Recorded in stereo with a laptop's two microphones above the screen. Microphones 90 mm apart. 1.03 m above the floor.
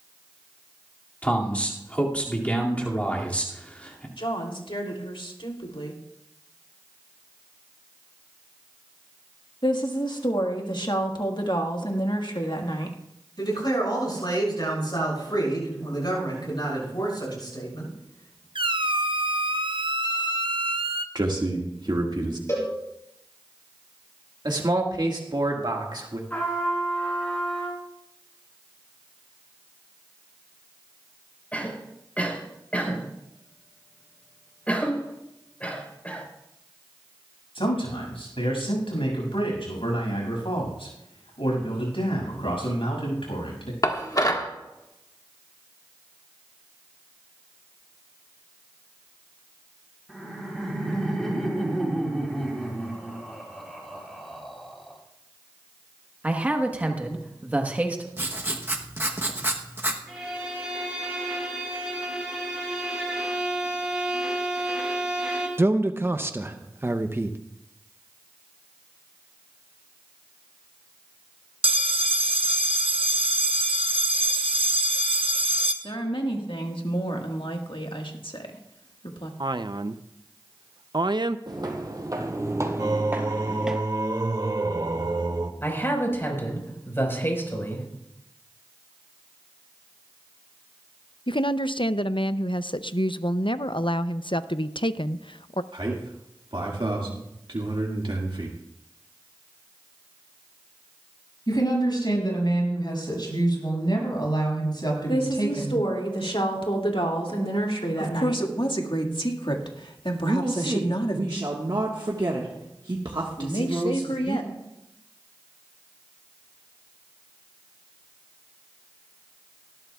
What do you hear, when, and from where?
1.2 s a man speaking: 15° left (ahead or behind), 2.5 m
4.2 s a woman speaking: 75° left (ahead or behind), 3 m
9.6 s a woman speaking: 55° left (ahead or behind), 1.5 m
13.4 s a man speaking: 50° left (ahead or behind), 6 m
18.6 s a squeak: 65° right (ahead or behind), 0.6 m
21.1 s a man speaking: 55° right (ahead or behind), 1.8 m
22.5 s a cowbell: 30° left (ahead or behind), 7 m
24.4 s a man speaking: 55° right (ahead or behind), 1.7 m
26.3 s a trumpet: 15° left (ahead or behind), 7 m
31.5 s a cough: 15° left (ahead or behind), 4.5 m
37.5 s a man speaking: 90° left, 6.5 m
43.8 s dishes clattering: 40° left (ahead or behind), 1.5 m
50.1 s laughter: 5° left (ahead or behind), 3.5 m
56.2 s a man speaking: 15° right (ahead or behind), 1.2 m
58.2 s writing: 25° right (ahead or behind), 0.9 m
60.1 s a violin: 10° right (ahead or behind), 5 m
65.6 s a man speaking: 25° right (ahead or behind), 0.6 m
71.6 s a bell: 80° right, 1.0 m
75.8 s a woman speaking: 70° left (ahead or behind), 1.6 m
79.4 s a man speaking: 55° right (ahead or behind), 0.5 m
81.5 s footsteps: 50° right (ahead or behind), 2 m; by 83.8 s 5° right (ahead or behind), 1.2 m
82.8 s singing: 50° right (ahead or behind), 0.9 m
85.6 s a man speaking: 25° left (ahead or behind), 4.5 m
91.3 s a woman speaking: 65° left (ahead or behind), 0.5 m
95.7 s a man speaking: 65° right (ahead or behind), 1.9 m
101.5 s a woman speaking: 55° left (ahead or behind), 6 m
105.1 s a woman speaking: 75° left (ahead or behind), 2.5 m
108.0 s a woman speaking: 60° left (ahead or behind), 1.8 m
110.2 s a woman speaking: 55° right (ahead or behind), 1.3 m
113.4 s a man speaking: 75° left (ahead or behind), 1.4 m